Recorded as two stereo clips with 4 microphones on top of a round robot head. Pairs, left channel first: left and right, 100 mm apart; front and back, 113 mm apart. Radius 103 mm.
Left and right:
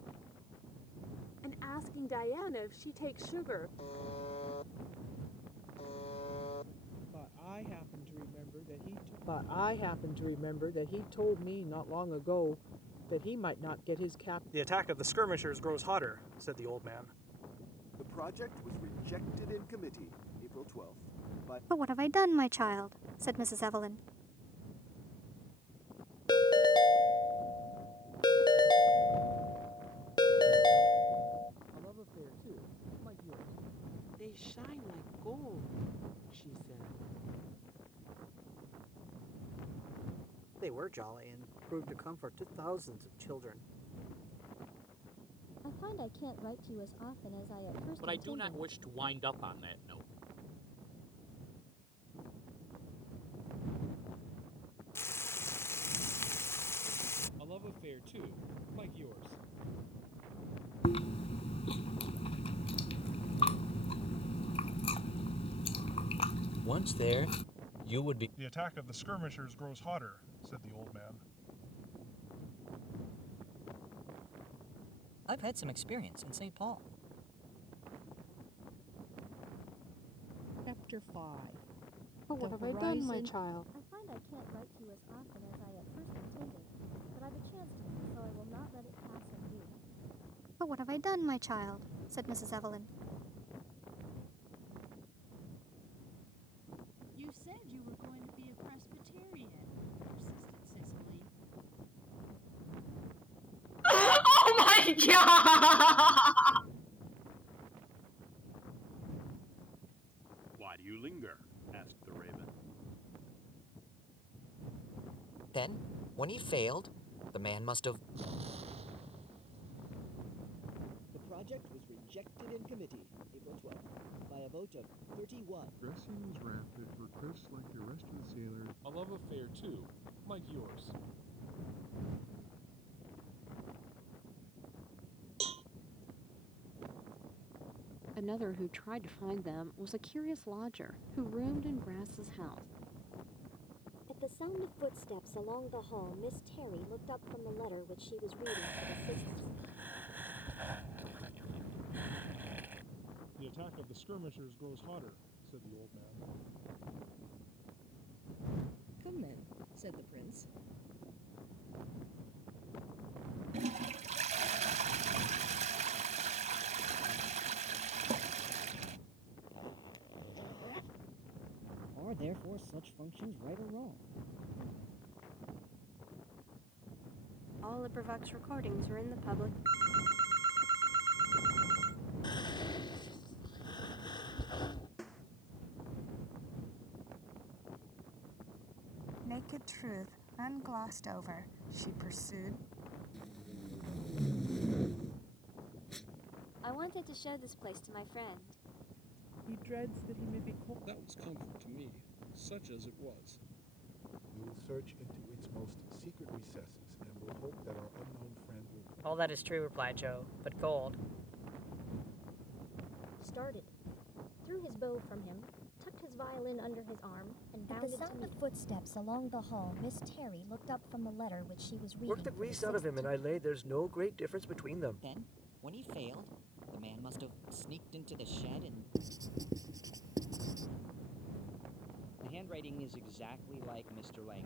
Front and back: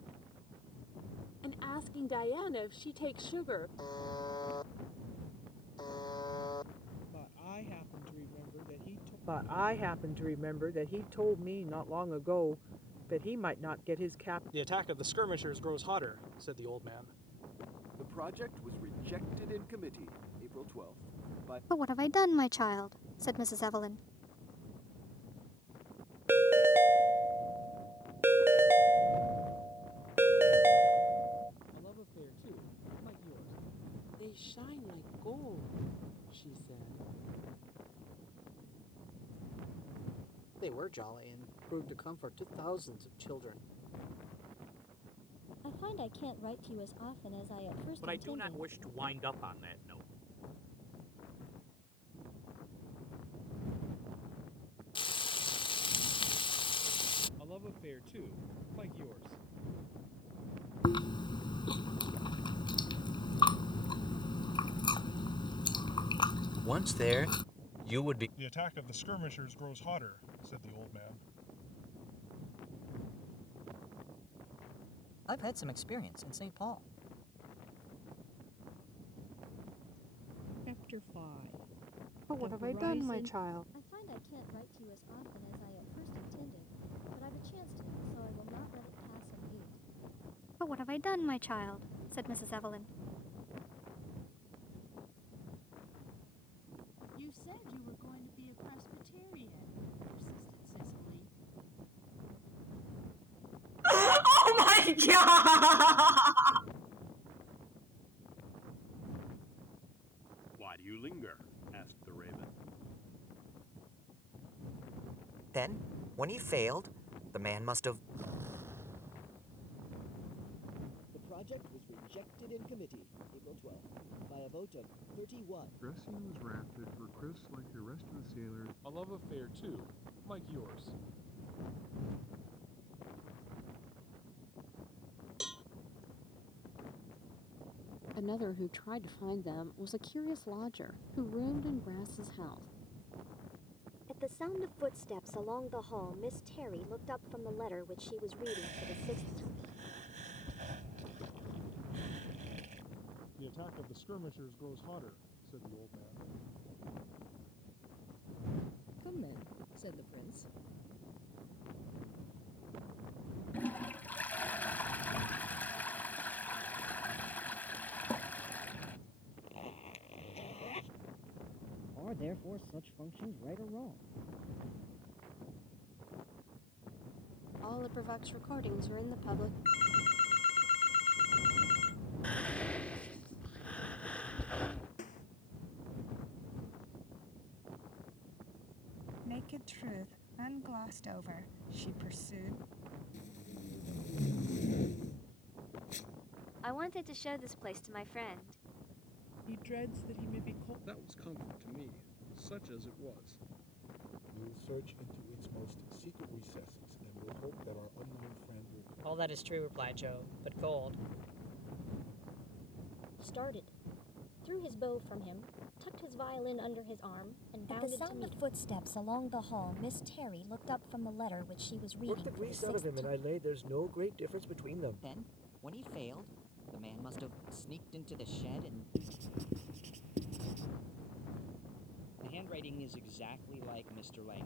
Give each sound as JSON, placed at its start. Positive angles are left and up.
{"t": 1.4, "sound": "a woman speaking", "azimuth_deg": 35}
{"t": 3.8, "sound": "a buzzer", "azimuth_deg": 55}
{"t": 7.1, "sound": "a woman speaking", "azimuth_deg": -5}
{"t": 9.3, "sound": "a woman speaking", "azimuth_deg": 110}
{"t": 14.5, "sound": "a man speaking", "azimuth_deg": -145}
{"t": 18.0, "sound": "a man speaking", "azimuth_deg": 120}
{"t": 21.7, "sound": "a woman speaking", "azimuth_deg": -40}
{"t": 26.3, "sound": "a ringtone", "azimuth_deg": 115}
{"t": 31.7, "sound": "a man speaking", "azimuth_deg": -20}
{"t": 34.2, "sound": "a woman speaking", "azimuth_deg": 10}
{"t": 40.6, "sound": "a man speaking", "azimuth_deg": -30}
{"t": 45.6, "sound": "a woman speaking", "azimuth_deg": 25}
{"t": 48.0, "sound": "a man speaking", "azimuth_deg": -115}
{"t": 55.0, "sound": "frying", "azimuth_deg": 30}
{"t": 57.4, "sound": "a man speaking", "azimuth_deg": -95}
{"t": 60.8, "sound": "chewing", "azimuth_deg": 50}
{"t": 66.7, "sound": "a man speaking", "azimuth_deg": 90}
{"t": 68.4, "sound": "a man speaking", "azimuth_deg": 0}
{"t": 75.3, "sound": "a man speaking", "azimuth_deg": -60}
{"t": 80.7, "sound": "a woman speaking", "azimuth_deg": -135}
{"t": 82.3, "sound": "a woman speaking", "azimuth_deg": 125}
{"t": 83.7, "sound": "a woman speaking", "azimuth_deg": -15}
{"t": 90.6, "sound": "a woman speaking", "azimuth_deg": -65}
{"t": 97.2, "sound": "a woman speaking", "azimuth_deg": -55}
{"t": 103.8, "sound": "laughter", "azimuth_deg": 145}
{"t": 110.6, "sound": "a man speaking", "azimuth_deg": -45}
{"t": 115.5, "sound": "a man speaking", "azimuth_deg": 115}
{"t": 118.2, "sound": "an explosion", "azimuth_deg": -105}
{"t": 121.1, "sound": "a man speaking", "azimuth_deg": -50}
{"t": 125.8, "sound": "a man speaking", "azimuth_deg": -85}
{"t": 128.8, "sound": "a man speaking", "azimuth_deg": -90}
{"t": 135.4, "sound": "a cowbell", "azimuth_deg": -95}
{"t": 138.2, "sound": "a woman speaking", "azimuth_deg": -15}
{"t": 144.1, "sound": "a woman speaking", "azimuth_deg": 85}
{"t": 148.5, "sound": "whispering", "azimuth_deg": -160}
{"t": 153.4, "sound": "a man speaking", "azimuth_deg": -60}
{"t": 159.0, "sound": "a woman speaking", "azimuth_deg": -55}
{"t": 163.5, "sound": "a toilet flushing", "azimuth_deg": -80}
{"t": 169.4, "sound": "a zipper", "azimuth_deg": 30}
{"t": 171.9, "sound": "a man speaking", "azimuth_deg": -80}
{"t": 177.6, "sound": "a woman speaking", "azimuth_deg": -25}
{"t": 179.7, "sound": "a phone ringing", "azimuth_deg": -30}
{"t": 182.2, "sound": "whispering", "azimuth_deg": 75}
{"t": 185.0, "sound": "a snare drum", "azimuth_deg": 0}
{"t": 189.2, "sound": "a woman speaking", "azimuth_deg": -150}
{"t": 193.1, "sound": "tape being pulled", "azimuth_deg": 5}
{"t": 196.6, "sound": "a woman speaking", "azimuth_deg": 80}
{"t": 199.5, "sound": "a woman speaking", "azimuth_deg": -15}
{"t": 200.8, "sound": "a man speaking", "azimuth_deg": -95}
{"t": 204.3, "sound": "a man speaking", "azimuth_deg": 0}
{"t": 209.0, "sound": "a man speaking", "azimuth_deg": -160}
{"t": 213.2, "sound": "a woman speaking", "azimuth_deg": 35}
{"t": 217.7, "sound": "a woman speaking", "azimuth_deg": 40}
{"t": 222.1, "sound": "a man speaking", "azimuth_deg": -175}
{"t": 225.0, "sound": "a man speaking", "azimuth_deg": -85}
{"t": 228.9, "sound": "writing", "azimuth_deg": -145}
{"t": 232.2, "sound": "a man speaking", "azimuth_deg": 0}